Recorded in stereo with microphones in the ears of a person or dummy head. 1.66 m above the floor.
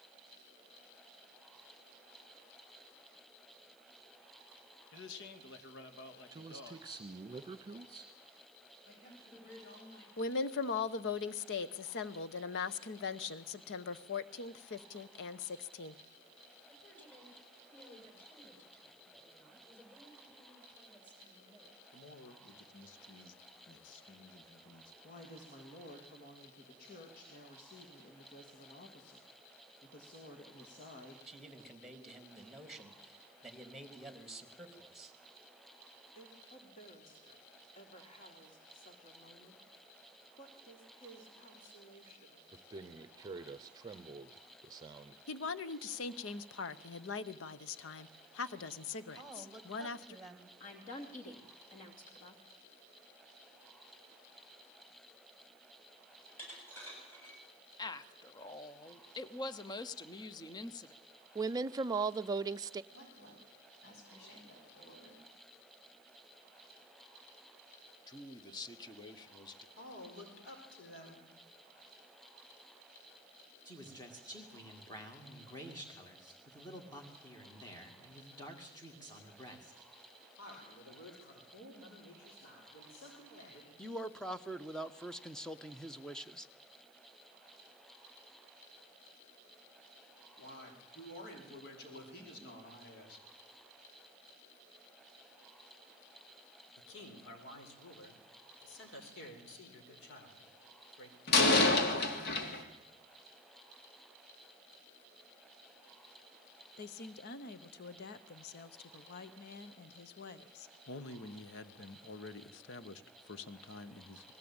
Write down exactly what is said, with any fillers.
It is a shame to let her run about like a dog. Take some liver pills? Women from all the voting states assembled in a mass convention September fourteenth, fifteenth, and sixteenth. Why does my lord belonging to the church now receive me in the dress of an officer, with a sword at his side? She even conveyed to him the notion that he had made the others superfluous. What beds ever housed such a man? What is his consolation? The thing that carried us trembled, the sound. He'd wandered into Saint James Park and had lighted by this time half a dozen cigarettes. Oh, look one up after them. I'm done eating, announced Fluff. After all, it was a most amusing incident. Women from all the voting states. Truly, the situation was to all look up to them. She was dressed chiefly in brown and grayish colors, with a little buff here and there, and with dark streaks on the breast. You are proffered without first consulting his wishes. Why, you are influential if he does not, I ask. The king, our wise ruler, sent us here to see your good child. Great. They seemed unable to adapt themselves to the white man and his ways. Only when he had been already established for some time in his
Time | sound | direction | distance
4.9 | a man speaking | 70° left (ahead or behind) | 2 m
6.3 | a man speaking | 20° right (ahead or behind) | 1.4 m
8.8 | a man speaking | 55° left (ahead or behind) | 9 m
10.2 | a woman speaking | 70° left (ahead or behind) | 1.0 m
16.7 | a woman speaking | 10° left (ahead or behind) | 7 m
21.9 | a man speaking | 75° left (ahead or behind) | 2.5 m
25.0 | a woman speaking | 50° left (ahead or behind) | 2.5 m
31.3 | a man speaking | 5° right (ahead or behind) | 2.5 m
36.1 | a woman speaking | 45° left (ahead or behind) | 3.5 m
42.5 | a man speaking | 25° right (ahead or behind) | 0.8 m
45.3 | a woman speaking | 80° left | 1.0 m
49.2 | a woman speaking | centre (ahead or behind) | 2 m
50.6 | a woman speaking | 45° left (ahead or behind) | 3 m
56.3 | dishes clattering | 15° left (ahead or behind) | 7.5 m
57.8 | a woman speaking | 20° left (ahead or behind) | 0.8 m
61.4 | a woman speaking | 25° right (ahead or behind) | 0.5 m
62.9 | a woman speaking | 70° left (ahead or behind) | 9.5 m
68.1 | a man speaking | 25° left (ahead or behind) | 1.3 m
69.8 | a woman speaking | 80° left | 5 m
73.7 | a man speaking | 25° left (ahead or behind) | 2.5 m
80.4 | a man speaking | 80° left | 4.5 m
83.8 | a man speaking | 5° left (ahead or behind) | 0.9 m
90.4 | a man speaking | 60° left (ahead or behind) | 4.5 m
96.8 | a man speaking | 75° left (ahead or behind) | 4.5 m
101.3 | a door slam | 60° left (ahead or behind) | 3 m
106.8 | a woman speaking | 60° left (ahead or behind) | 1.0 m
110.9 | a man speaking | 75° left (ahead or behind) | 1.2 m